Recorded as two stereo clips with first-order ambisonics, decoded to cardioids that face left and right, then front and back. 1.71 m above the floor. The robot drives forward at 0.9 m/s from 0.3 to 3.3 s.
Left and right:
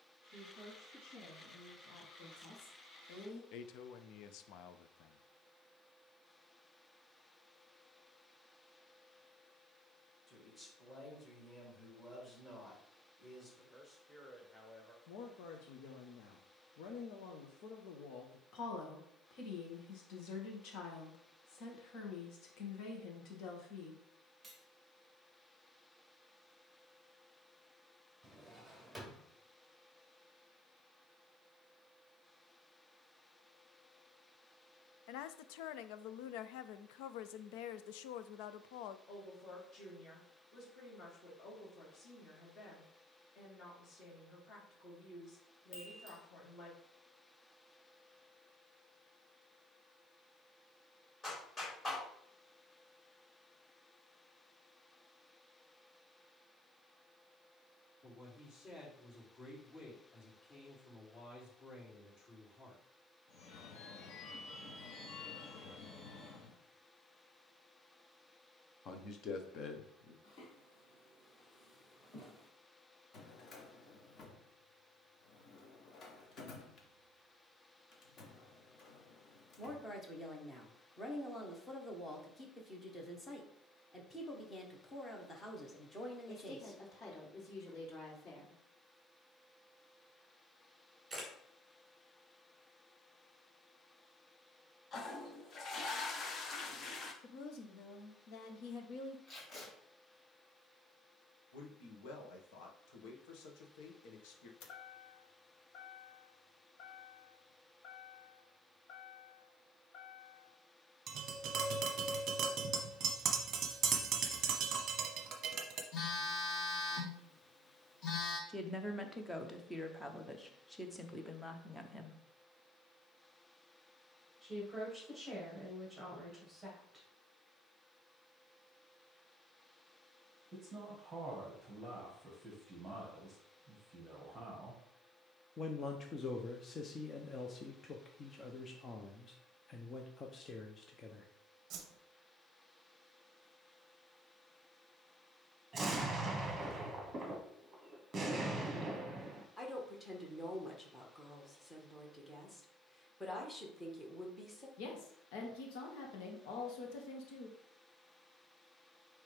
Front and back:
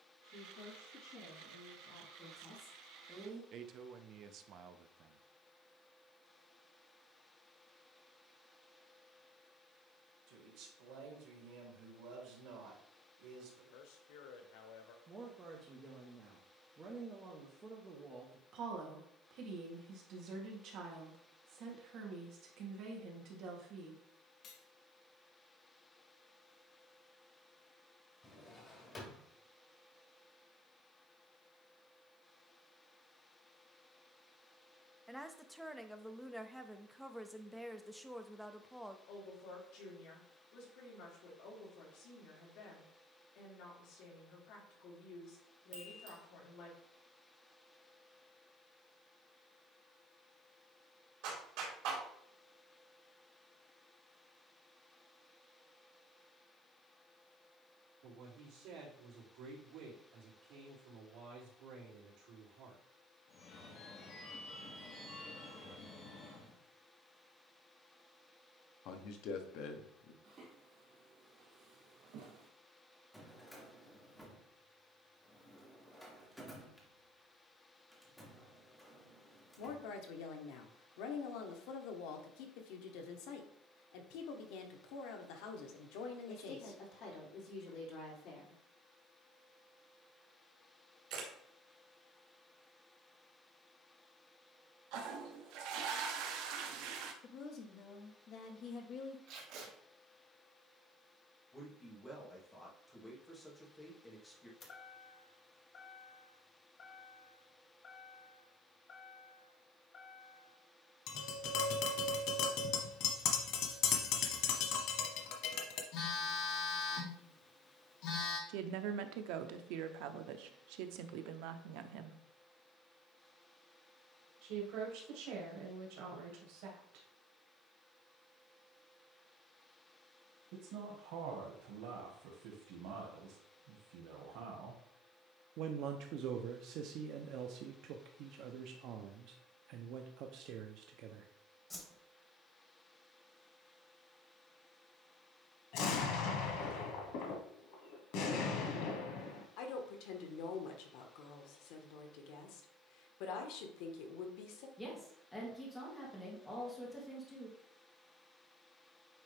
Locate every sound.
0.2 s a woman speaking: 35° left, 4 m; by 2.1 s 55° left, 2.5 m
2.2 s a woman speaking: 65° left, 1.9 m; by 3.4 s 100° left, 1.8 m
3.5 s a man speaking: 130° left, 0.5 m
10.3 s a man speaking: 170° left, 3 m
13.7 s a man speaking: 5° right, 1.1 m
15.1 s a woman speaking: 105° left, 1.1 m
18.5 s a woman speaking: 135° left, 1.9 m
24.4 s cutlery clinking: 25° right, 1.0 m
28.2 s a drawer: straight ahead, 1.5 m
35.1 s a woman speaking: 90° left, 0.5 m
39.1 s a woman speaking: 30° left, 3 m
45.7 s a chime: 175° right, 1.9 m
51.2 s a clap: 160° left, 3.5 m
58.0 s a man speaking: 155° left, 3.5 m
63.3 s a phone ringing: 50° left, 1.3 m
68.8 s a man speaking: 35° left, 1.1 m
70.2 s footsteps: 115° left, 2.5 m; by 72.5 s 175° right, 2.5 m
73.1 s a drawer: 85° left, 1.3 m
79.6 s a woman speaking: 15° left, 1.3 m
86.3 s a woman speaking: 35° left, 3 m
91.1 s a camera shutter: 160° right, 2 m
94.9 s a toilet flushing: 155° left, 1.0 m
97.2 s a woman speaking: 50° left, 1.1 m
99.3 s tape being pulled: 160° left, 3 m
101.5 s a man speaking: 80° left, 1.6 m
104.6 s a chime: 60° left, 1.0 m
111.1 s tapping: 35° right, 0.9 m
115.9 s a phone buzzing: 30° left, 1.8 m
118.5 s a woman speaking: 175° left, 0.8 m
124.4 s a woman speaking: 175° right, 1.7 m
130.5 s a man speaking: 165° right, 1.5 m
135.6 s a man speaking: 160° left, 0.6 m
141.7 s a whoosh: 80° right, 0.7 m
145.7 s an explosion: 20° right, 1.2 m
149.6 s a woman speaking: 5° left, 1.3 m
154.8 s a woman speaking: 85° left, 1.8 m